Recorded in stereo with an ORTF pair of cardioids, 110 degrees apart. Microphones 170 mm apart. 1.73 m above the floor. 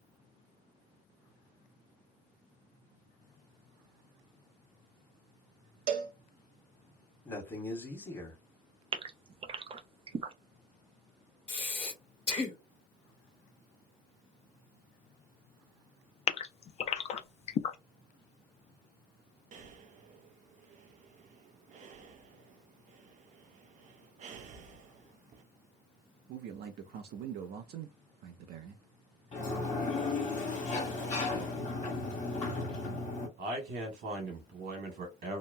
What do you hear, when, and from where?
5.9 s a cowbell: 50° right, 0.6 m
7.2 s a man speaking: 25° left, 1.5 m
8.9 s a gasp: 30° right, 0.5 m
11.5 s breathing: 30° left, 1.4 m
16.3 s a gasp: 40° left, 0.6 m
19.5 s breathing: 45° right, 0.6 m
26.3 s a man speaking: 65° right, 0.6 m
29.3 s a sliding door: 45° left, 1.5 m
33.4 s a man speaking: 65° right, 1.5 m